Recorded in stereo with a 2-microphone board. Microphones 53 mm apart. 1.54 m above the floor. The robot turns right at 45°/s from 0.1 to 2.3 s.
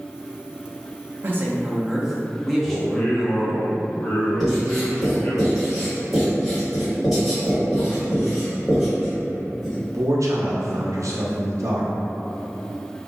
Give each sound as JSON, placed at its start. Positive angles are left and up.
{"t": 1.2, "sound": "a man speaking", "azimuth_deg": -45, "distance_m": 0.7}
{"t": 2.6, "sound": "a man speaking", "side_deg": 45, "distance_m": 0.8}
{"t": 4.4, "sound": "writing", "side_deg": 5, "distance_m": 1.7}
{"t": 9.9, "sound": "a man speaking", "side_deg": -85, "distance_m": 0.6}